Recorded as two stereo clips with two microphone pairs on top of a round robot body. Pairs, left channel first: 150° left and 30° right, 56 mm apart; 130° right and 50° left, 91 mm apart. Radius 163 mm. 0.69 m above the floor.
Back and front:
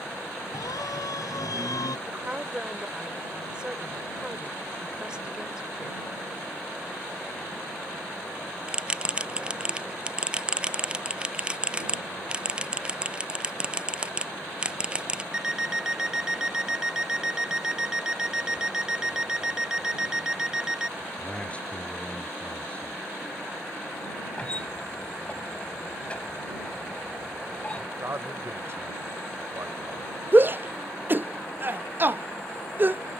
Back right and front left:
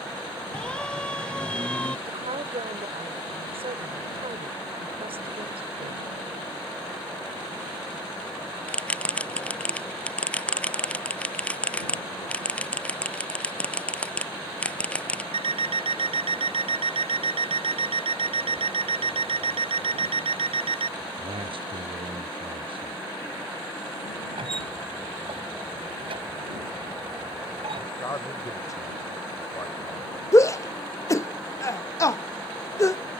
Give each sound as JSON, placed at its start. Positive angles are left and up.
{"t": 0.5, "sound": "a siren", "azimuth_deg": 155}
{"t": 2.1, "sound": "a woman speaking", "azimuth_deg": 45}
{"t": 8.7, "sound": "a bell", "azimuth_deg": -70}
{"t": 15.3, "sound": "an alarm clock", "azimuth_deg": 50}
{"t": 21.0, "sound": "a man speaking", "azimuth_deg": 80}
{"t": 24.4, "sound": "a squeak", "azimuth_deg": 80}
{"t": 28.0, "sound": "a man speaking", "azimuth_deg": -70}
{"t": 30.3, "sound": "a shout", "azimuth_deg": -75}